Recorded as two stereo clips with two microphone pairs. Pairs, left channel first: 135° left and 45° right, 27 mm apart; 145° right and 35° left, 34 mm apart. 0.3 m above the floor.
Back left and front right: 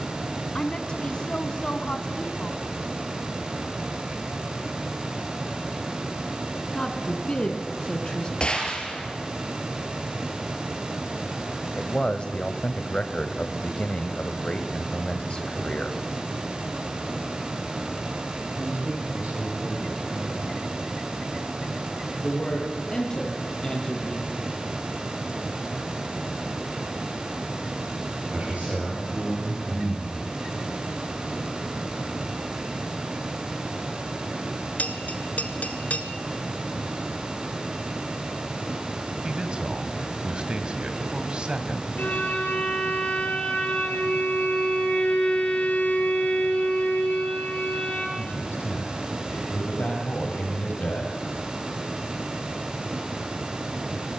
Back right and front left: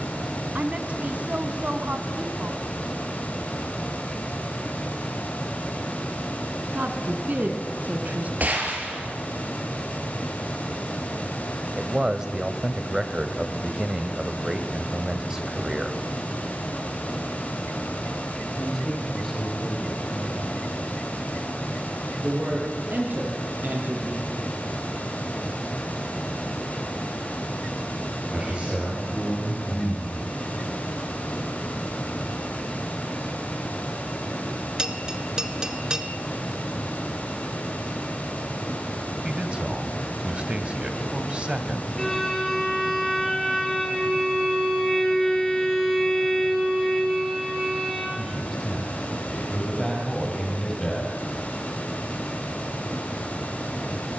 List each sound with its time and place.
0.6 s a woman speaking: 80° left, 2 m
6.7 s a woman speaking: 75° left, 2.5 m
8.4 s a gunshot: 75° left, 5 m
11.8 s a man speaking: 100° left, 1.2 m
18.4 s a woman speaking: 65° right, 8.5 m
22.2 s a man speaking: 65° left, 7 m
28.3 s a man speaking: 20° right, 6 m
34.8 s a bell: 105° left, 1.5 m
39.2 s a man speaking: 10° right, 2 m
42.0 s a violin: 135° left, 4.5 m
48.2 s a man speaking: 140° left, 8 m